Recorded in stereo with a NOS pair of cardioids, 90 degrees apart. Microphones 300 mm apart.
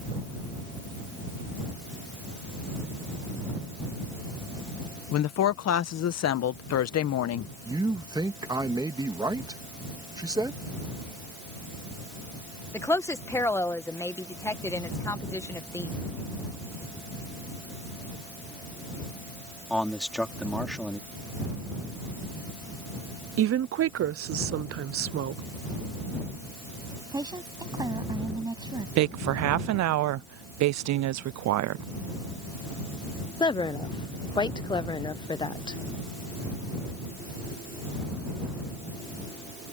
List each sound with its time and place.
5.1 s a woman speaking: 60° left
7.6 s a man speaking: 15° right
12.7 s a woman speaking: 10° left
19.7 s a man speaking: straight ahead
23.4 s a woman speaking: 50° right
27.1 s a woman speaking: 15° right
29.0 s a woman speaking: 65° right
33.4 s a woman speaking: 15° left